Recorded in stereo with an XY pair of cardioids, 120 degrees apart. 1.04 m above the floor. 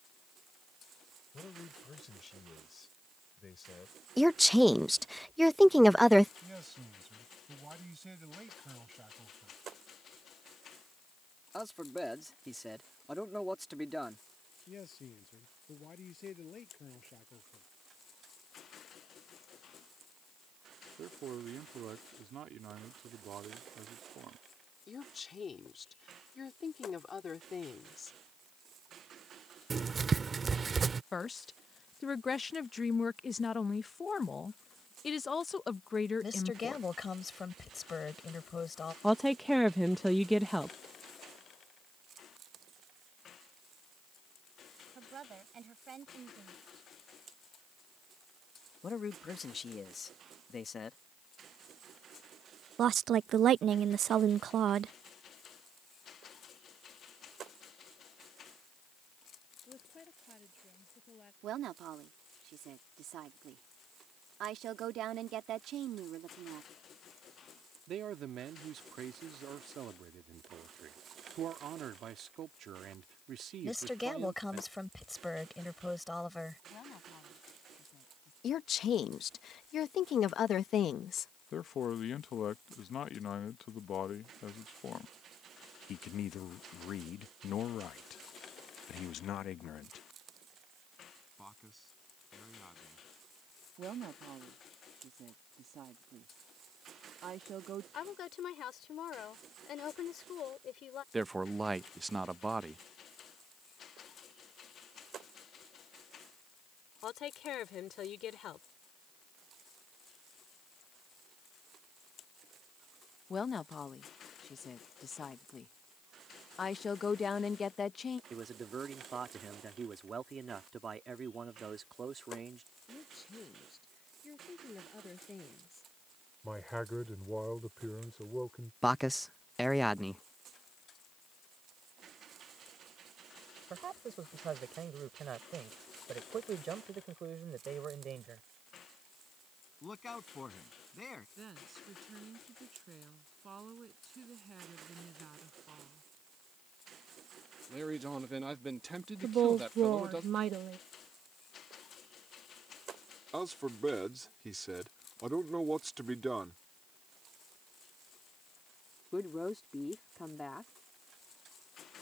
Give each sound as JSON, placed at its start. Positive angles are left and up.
{"t": 1.3, "sound": "a man speaking", "azimuth_deg": 30}
{"t": 4.2, "sound": "a woman speaking", "azimuth_deg": 0}
{"t": 6.4, "sound": "a man speaking", "azimuth_deg": -15}
{"t": 11.5, "sound": "a man speaking", "azimuth_deg": 0}
{"t": 14.7, "sound": "a man speaking", "azimuth_deg": 40}
{"t": 21.0, "sound": "a man speaking", "azimuth_deg": -55}
{"t": 24.9, "sound": "a woman speaking", "azimuth_deg": 35}
{"t": 29.7, "sound": "writing", "azimuth_deg": -30}
{"t": 31.1, "sound": "a woman speaking", "azimuth_deg": 30}
{"t": 36.2, "sound": "a woman speaking", "azimuth_deg": 30}
{"t": 39.0, "sound": "a woman speaking", "azimuth_deg": 0}
{"t": 45.0, "sound": "a woman speaking", "azimuth_deg": -40}
{"t": 48.8, "sound": "a man speaking", "azimuth_deg": 35}
{"t": 52.8, "sound": "a woman speaking", "azimuth_deg": -55}
{"t": 59.7, "sound": "a woman speaking", "azimuth_deg": 30}
{"t": 61.4, "sound": "a woman speaking", "azimuth_deg": -65}
{"t": 67.9, "sound": "a man speaking", "azimuth_deg": -55}
{"t": 73.6, "sound": "a woman speaking", "azimuth_deg": 10}
{"t": 76.7, "sound": "a woman speaking", "azimuth_deg": 50}
{"t": 78.4, "sound": "a woman speaking", "azimuth_deg": 55}
{"t": 81.5, "sound": "a man speaking", "azimuth_deg": 50}
{"t": 85.9, "sound": "a man speaking", "azimuth_deg": 60}
{"t": 91.4, "sound": "a man speaking", "azimuth_deg": -5}
{"t": 93.8, "sound": "a woman speaking", "azimuth_deg": -55}
{"t": 97.9, "sound": "a woman speaking", "azimuth_deg": 60}
{"t": 101.1, "sound": "a man speaking", "azimuth_deg": -15}
{"t": 107.0, "sound": "a woman speaking", "azimuth_deg": 60}
{"t": 113.3, "sound": "a woman speaking", "azimuth_deg": 35}
{"t": 118.3, "sound": "a man speaking", "azimuth_deg": -35}
{"t": 122.9, "sound": "a woman speaking", "azimuth_deg": 20}
{"t": 126.4, "sound": "a man speaking", "azimuth_deg": 0}
{"t": 128.8, "sound": "a man speaking", "azimuth_deg": 0}
{"t": 133.7, "sound": "a man speaking", "azimuth_deg": -45}
{"t": 139.8, "sound": "a man speaking", "azimuth_deg": 25}
{"t": 141.4, "sound": "a woman speaking", "azimuth_deg": -35}
{"t": 147.7, "sound": "a man speaking", "azimuth_deg": -20}
{"t": 149.2, "sound": "a woman speaking", "azimuth_deg": -60}
{"t": 153.3, "sound": "a man speaking", "azimuth_deg": -15}
{"t": 159.1, "sound": "a woman speaking", "azimuth_deg": 10}